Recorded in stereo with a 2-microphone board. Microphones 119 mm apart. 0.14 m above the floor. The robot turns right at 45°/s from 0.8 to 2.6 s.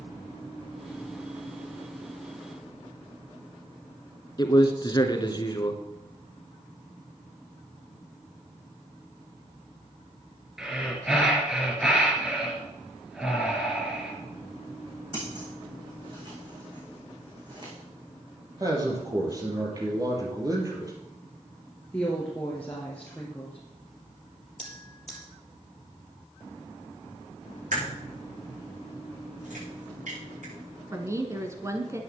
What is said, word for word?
It was deserted as usual. Has, of course, an archaeological interest. The old boy's eyes twinkled. For me, there is one thing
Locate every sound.
4.4 s a man speaking: 35° left (ahead or behind), 1.4 m
10.6 s breathing: 5° right (ahead or behind), 2.5 m
15.1 s scissors: 35° right (ahead or behind), 5.5 m
18.6 s a man speaking: 25° right (ahead or behind), 3.5 m
21.9 s a woman speaking: 15° left (ahead or behind), 2 m
24.6 s a bell: 5° left (ahead or behind), 4 m
27.7 s a crack: 85° right, 8 m
30.9 s a woman speaking: 25° right (ahead or behind), 1.4 m